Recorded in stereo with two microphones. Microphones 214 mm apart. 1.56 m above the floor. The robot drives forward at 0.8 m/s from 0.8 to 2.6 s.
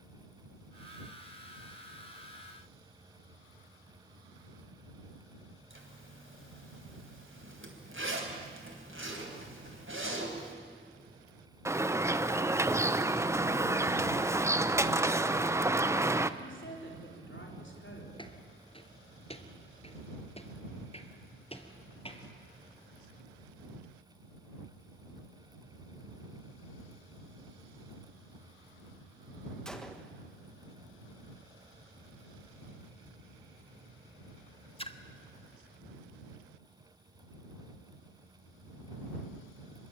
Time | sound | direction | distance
5.7 | a zipper | 70° right (ahead or behind) | 3.5 m
11.7 | a bird | 15° right (ahead or behind) | 0.8 m
16.4 | a woman speaking | 65° left (ahead or behind) | 4 m
18.2 | footsteps | 25° left (ahead or behind) | 1.7 m
29.6 | a gunshot | 5° left (ahead or behind) | 1.6 m
34.8 | a splash | 25° left (ahead or behind) | 1.1 m